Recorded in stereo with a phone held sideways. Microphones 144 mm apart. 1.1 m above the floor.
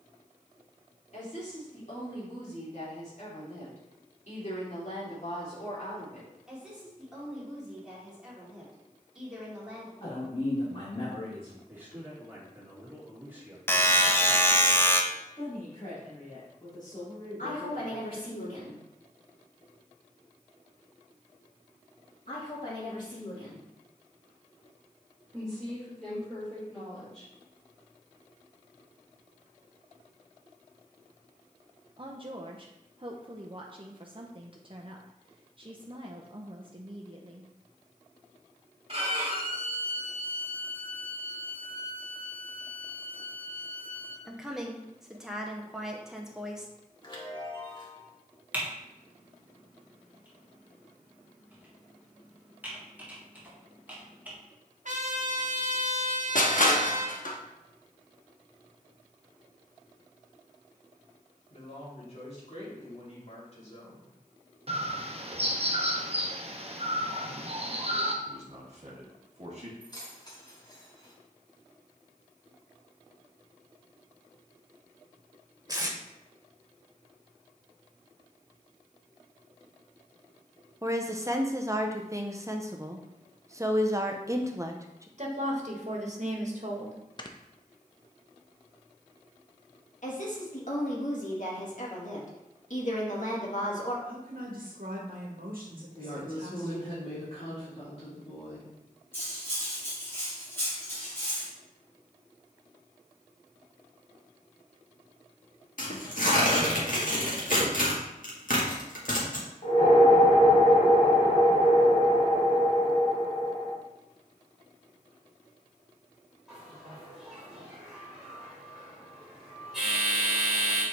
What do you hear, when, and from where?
1.1 s a woman speaking: 55° left (ahead or behind), 3 m
6.5 s a woman speaking: 5° right (ahead or behind), 3 m
10.0 s a man speaking: 35° left (ahead or behind), 2.0 m
11.7 s a man speaking: 15° right (ahead or behind), 2.5 m
13.7 s a buzzer: 15° left (ahead or behind), 0.6 m
15.4 s a woman speaking: 30° left (ahead or behind), 2.5 m
17.4 s a woman speaking: 80° left, 3 m
22.3 s a woman speaking: 60° left (ahead or behind), 1.9 m
25.3 s a woman speaking: 5° left (ahead or behind), 3.5 m
32.0 s a woman speaking: 40° right (ahead or behind), 0.6 m
38.9 s a violin: 40° right (ahead or behind), 1.6 m
44.3 s a woman speaking: 5° right (ahead or behind), 0.8 m
47.0 s a chime: 30° left (ahead or behind), 1.5 m
48.5 s typing on a keyboard: 10° right (ahead or behind), 1.6 m
54.9 s a trumpet: 60° right (ahead or behind), 1.1 m
56.4 s crushing: 65° left (ahead or behind), 0.9 m
61.5 s a man speaking: 45° left (ahead or behind), 2.5 m
64.7 s a bird: 45° right (ahead or behind), 0.8 m
68.2 s a man speaking: 45° right (ahead or behind), 2.0 m
69.8 s keys jangling: 30° left (ahead or behind), 2 m
75.7 s tape being pulled: 25° right (ahead or behind), 0.9 m
80.8 s a woman speaking: 20° right (ahead or behind), 0.7 m
85.2 s a woman speaking: 55° right (ahead or behind), 1.5 m
87.2 s snoring: 30° left (ahead or behind), 0.6 m
90.0 s a woman speaking: 60° left (ahead or behind), 1.8 m
94.1 s a woman speaking: 80° right, 1.2 m
96.0 s a woman speaking: 40° left (ahead or behind), 3 m
99.1 s cutlery clinking: 15° left (ahead or behind), 3.5 m
105.8 s tearing paper: 65° left (ahead or behind), 1.8 m
109.6 s a whoosh: 55° left (ahead or behind), 3 m
116.5 s a bell: centre (ahead or behind), 3.5 m